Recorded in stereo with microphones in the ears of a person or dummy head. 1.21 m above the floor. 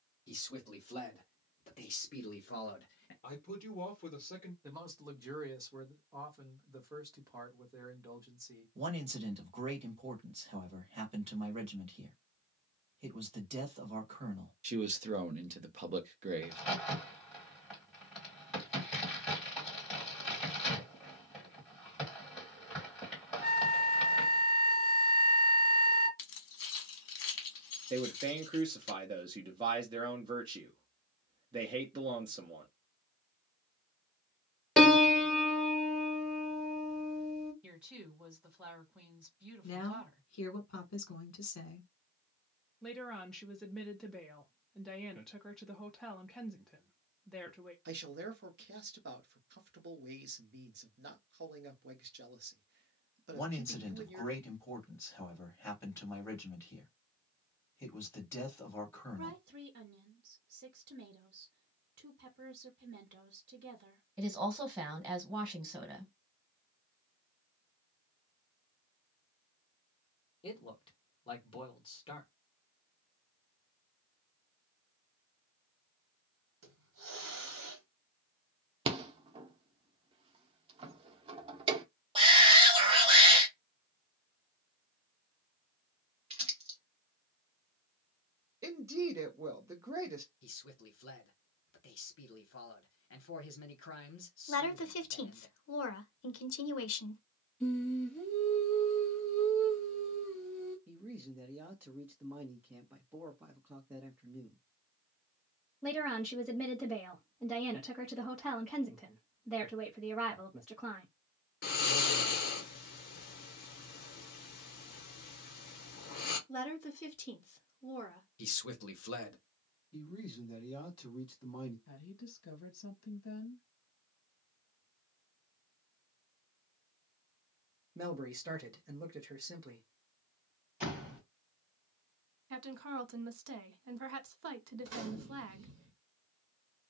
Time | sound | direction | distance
0.3 | a man speaking | 20° left (ahead or behind) | 1.4 m
3.2 | a man speaking | 45° left (ahead or behind) | 1.0 m
4.6 | a man speaking | 5° right (ahead or behind) | 1.0 m
8.8 | a man speaking | 25° right (ahead or behind) | 1.1 m
14.6 | a man speaking | 30° right (ahead or behind) | 0.5 m
16.4 | a crack | 10° left (ahead or behind) | 1.5 m
23.4 | a flute | 65° right (ahead or behind) | 1.3 m
26.2 | keys jangling | 75° left (ahead or behind) | 1.0 m
27.9 | a man speaking | 25° right (ahead or behind) | 0.5 m
34.8 | a piano | 5° right (ahead or behind) | 0.6 m
37.6 | a woman speaking | centre (ahead or behind) | 1.4 m
39.6 | a woman speaking | 80° left | 1.1 m
42.8 | a woman speaking | 5° left (ahead or behind) | 0.5 m
47.9 | a man speaking | 50° right (ahead or behind) | 0.8 m
53.3 | a man speaking | 20° left (ahead or behind) | 1.3 m
59.2 | a woman speaking | 60° right (ahead or behind) | 0.7 m
64.2 | a woman speaking | 20° right (ahead or behind) | 0.9 m
70.4 | a man speaking | 30° left (ahead or behind) | 1.1 m
76.6 | a hiss | 65° right (ahead or behind) | 1.2 m
78.8 | a rattle | 40° right (ahead or behind) | 0.5 m
82.2 | a shout | 20° right (ahead or behind) | 1.0 m
86.3 | crumpling | 25° right (ahead or behind) | 1.2 m
88.6 | a woman speaking | 10° right (ahead or behind) | 0.6 m
90.4 | a man speaking | 70° left (ahead or behind) | 1.0 m
94.5 | a woman speaking | 85° left | 0.7 m
97.6 | singing | 10° left (ahead or behind) | 0.8 m
100.9 | a man speaking | 5° right (ahead or behind) | 0.8 m
105.8 | a woman speaking | 5° left (ahead or behind) | 0.8 m
111.6 | snoring | 60° left (ahead or behind) | 0.9 m
116.5 | a woman speaking | 5° left (ahead or behind) | 0.5 m
118.4 | a man speaking | 75° left (ahead or behind) | 0.7 m
119.9 | a man speaking | 30° left (ahead or behind) | 1.2 m
121.9 | a woman speaking | 70° left (ahead or behind) | 0.8 m
128.0 | a man speaking | 15° right (ahead or behind) | 0.7 m
130.8 | a door slam | centre (ahead or behind) | 1.4 m
132.5 | a woman speaking | 70° right (ahead or behind) | 0.7 m
134.8 | a gunshot | 75° right (ahead or behind) | 0.9 m